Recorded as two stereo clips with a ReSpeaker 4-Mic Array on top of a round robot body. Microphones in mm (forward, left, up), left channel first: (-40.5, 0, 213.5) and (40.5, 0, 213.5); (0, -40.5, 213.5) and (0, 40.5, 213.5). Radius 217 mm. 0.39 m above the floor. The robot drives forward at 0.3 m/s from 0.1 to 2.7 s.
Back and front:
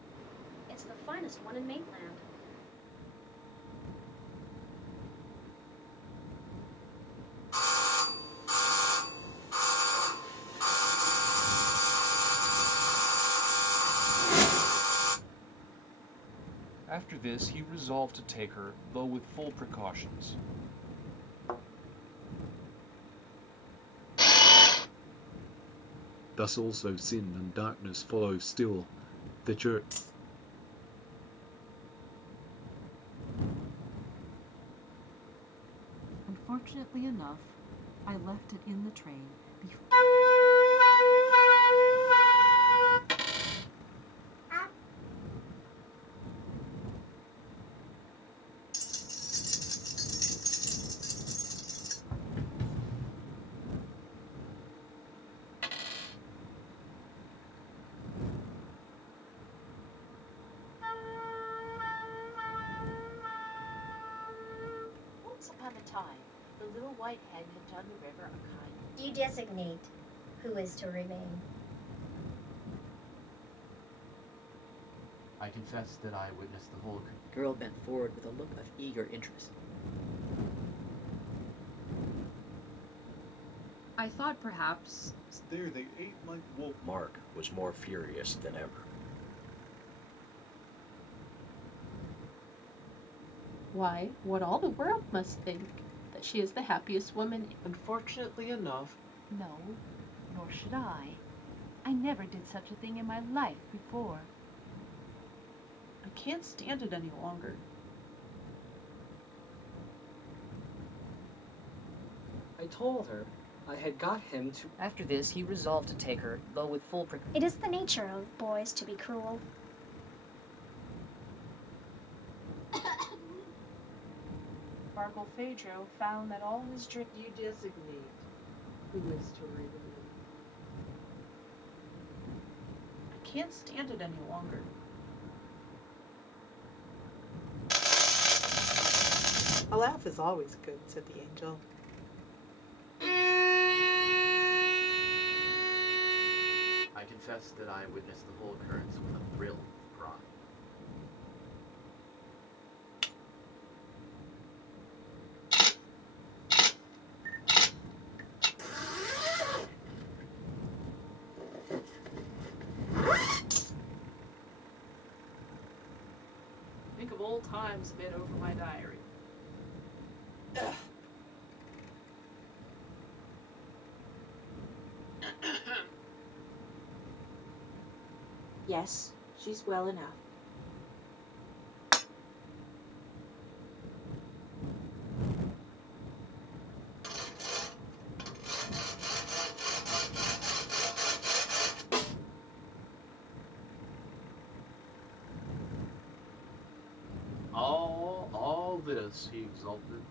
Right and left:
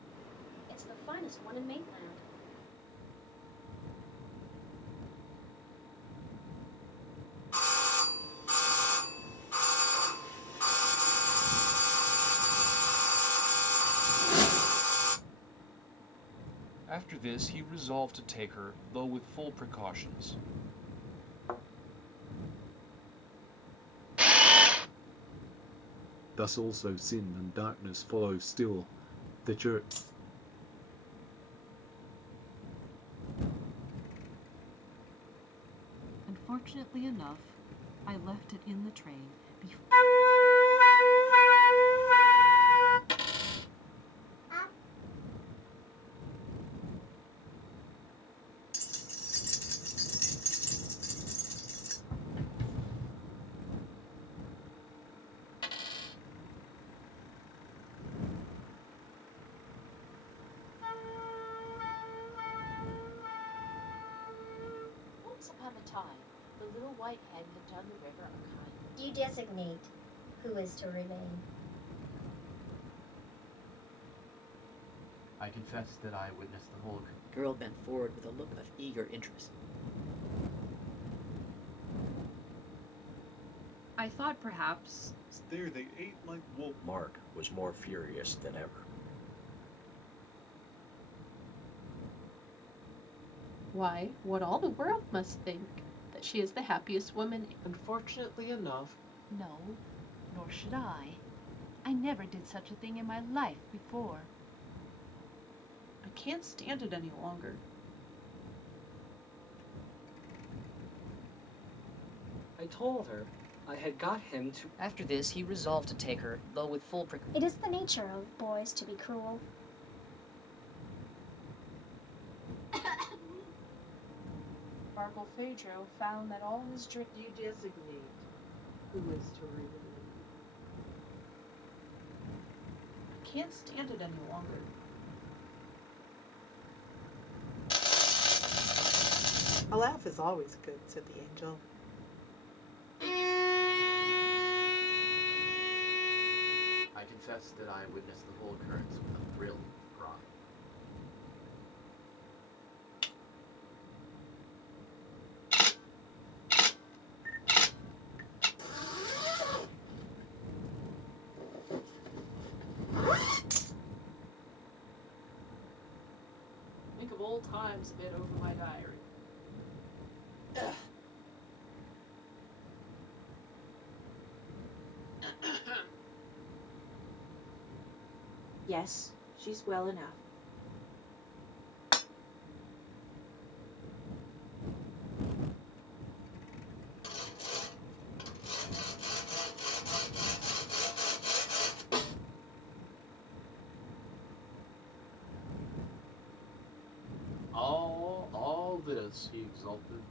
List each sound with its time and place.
0.7 s a woman speaking: 90° right, 2.5 m; by 2.3 s 100° right, 2.5 m
7.5 s a doorbell: 145° right, 1.9 m
14.2 s a whoosh: 125° right, 2 m
16.9 s a man speaking: 30° left, 0.8 m
21.5 s a thud: 150° right, 0.9 m
24.2 s a camera shutter: 165° left, 0.6 m
26.4 s a man speaking: 110° left, 0.9 m
29.9 s a dropped coin: 115° right, 2 m
36.3 s a woman speaking: 30° left, 0.9 m
39.9 s a flute: 155° right, 0.6 m
43.1 s a dropped coin: 100° right, 2.5 m
44.5 s a child speaking: 115° right, 1.1 m
48.7 s keys jangling: 150° right, 1.3 m
52.1 s footsteps: 110° right, 1.3 m; by 53.1 s 100° right, 0.6 m
55.6 s a dropped coin: 115° right, 1.6 m
60.8 s a flute: 105° right, 2.5 m
65.2 s a woman speaking: 125° right, 2.5 m
69.0 s a woman speaking: 125° right, 3 m
75.4 s a man speaking: 150° right, 2 m
77.2 s a man speaking: 140° left, 1.4 m
84.0 s a woman speaking: 145° left, 1.1 m
85.5 s a man speaking: 175° right, 1.4 m
86.8 s a man speaking: 125° right, 0.9 m
93.7 s a woman speaking: 160° left, 1.2 m
97.6 s a woman speaking: 125° right, 1.9 m
99.3 s a woman speaking: 20° left, 0.9 m
106.0 s a woman speaking: 165° left, 1.2 m
112.6 s a man speaking: 165° right, 1.4 m
114.8 s a man speaking: 10° right, 0.8 m
117.3 s a woman speaking: 95° right, 1.1 m
122.7 s a cough: 165° left, 1.4 m
125.0 s a woman speaking: 115° right, 1.9 m
127.1 s a woman speaking: 130° right, 1.8 m
133.1 s a woman speaking: 100° right, 3 m
137.7 s frying: 95° right, 0.9 m
139.7 s a woman speaking: 135° right, 1.1 m
143.0 s a violin: 135° right, 1.6 m
146.9 s a man speaking: 135° right, 2.5 m
153.0 s breaking glass: 90° right, 1.0 m
155.5 s a camera shutter: 155° right, 1.7 m
158.6 s a zipper: 100° right, 3 m
163.5 s a dropped coin: 155° left, 1.0 m
167.0 s a woman speaking: 105° right, 2.5 m
170.5 s a gasp: 120° right, 2.5 m
175.2 s throat clearing: 105° right, 2.5 m
178.7 s a woman speaking: 140° right, 1.8 m
181.9 s breaking glass: 90° right, 0.9 m
187.0 s sawing: 95° right, 0.5 m
191.9 s a snare drum: 115° right, 2 m
197.5 s a man speaking: 105° right, 2 m